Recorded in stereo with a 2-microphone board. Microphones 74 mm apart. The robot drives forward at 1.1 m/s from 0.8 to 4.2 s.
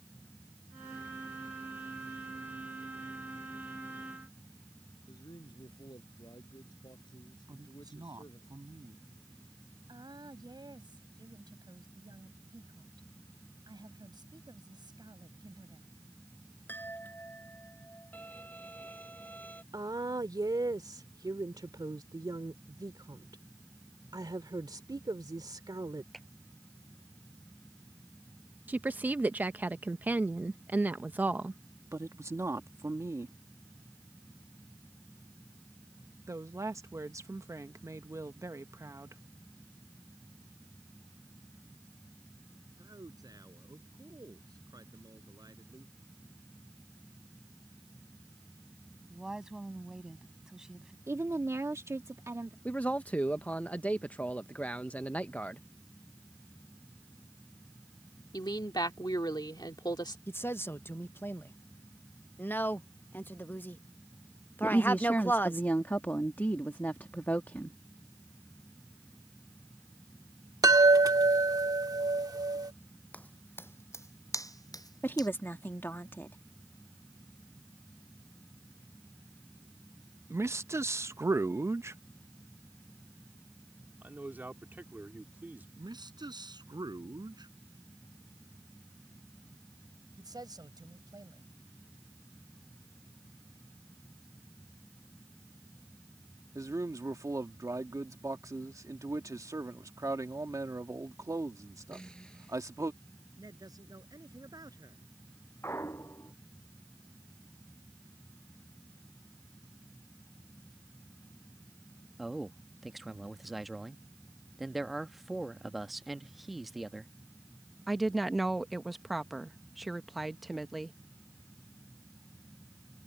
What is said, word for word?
His rooms were full of dry goods boxes. But it was not for me. Ah, yes, here interposed the young Vicomte. I have heard speak of the Scarlet Pimpernel. Ah, yes, here interposed the young Vicomte. I have heard speak of the Scarlet. She perceived that Jack had a companion, and that was all. But it was not for me. Those last words from Frank made Will very proud. Proud's hour, of course, cried the mole delightedly. The wise woman waited till she had... Even the narrow streets of Edinburgh... We resolved, too, upon a day patrol of the grounds and a night guard. He leaned back wearily and pulled us... He said so to me plainly. No, answered the Woozy. For the I have no claws. Of the young couple indeed was enough to provoke him. But he was nothing daunted. Mister Scrooge? I knows how particular you please. Mister Scrooge? He said so to me plainly. His rooms were full of dry goods boxes, into which his servant was crowding all manner of old clothes and stuff. I suppose... Ned doesn't know anything about her. Oh, thinks Twemlow with his eyes rolling. Then there are four of us, and he's the other. I did not know it was proper, she replied timidly.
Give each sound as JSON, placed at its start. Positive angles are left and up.
{"t": 5.1, "sound": "a man speaking", "side_deg": 80}
{"t": 7.5, "sound": "a man speaking", "side_deg": -65}
{"t": 9.9, "sound": "a woman speaking", "side_deg": -85}
{"t": 16.7, "sound": "a chime", "side_deg": 25}
{"t": 18.1, "sound": "a violin", "side_deg": 25}
{"t": 19.7, "sound": "a woman speaking", "side_deg": -70}
{"t": 26.1, "sound": "a clap", "side_deg": 5}
{"t": 28.7, "sound": "a woman speaking", "side_deg": -25}
{"t": 31.9, "sound": "a man speaking", "side_deg": -40}
{"t": 36.3, "sound": "a woman speaking", "side_deg": -45}
{"t": 42.8, "sound": "a man speaking", "side_deg": -60}
{"t": 49.1, "sound": "a woman speaking", "side_deg": -10}
{"t": 51.1, "sound": "a woman speaking", "side_deg": -40}
{"t": 52.6, "sound": "a man speaking", "side_deg": 20}
{"t": 58.3, "sound": "a woman speaking", "side_deg": 70}
{"t": 60.3, "sound": "a man speaking", "side_deg": 30}
{"t": 62.4, "sound": "a woman speaking", "side_deg": 25}
{"t": 64.6, "sound": "a woman speaking", "side_deg": 25}
{"t": 70.6, "sound": "a chime", "side_deg": -60}
{"t": 73.1, "sound": "footsteps", "side_deg": 20}
{"t": 75.0, "sound": "a woman speaking", "side_deg": 30}
{"t": 80.3, "sound": "a man speaking", "side_deg": -40}
{"t": 84.0, "sound": "a man speaking", "side_deg": -25}
{"t": 85.8, "sound": "a man speaking", "side_deg": -75}
{"t": 90.2, "sound": "a man speaking", "side_deg": -65}
{"t": 96.5, "sound": "a man speaking", "side_deg": -50}
{"t": 101.9, "sound": "a snare drum", "side_deg": 10}
{"t": 103.4, "sound": "a man speaking", "side_deg": -60}
{"t": 105.6, "sound": "a clunk", "side_deg": 35}
{"t": 112.2, "sound": "a man speaking", "side_deg": 0}
{"t": 117.9, "sound": "a woman speaking", "side_deg": 0}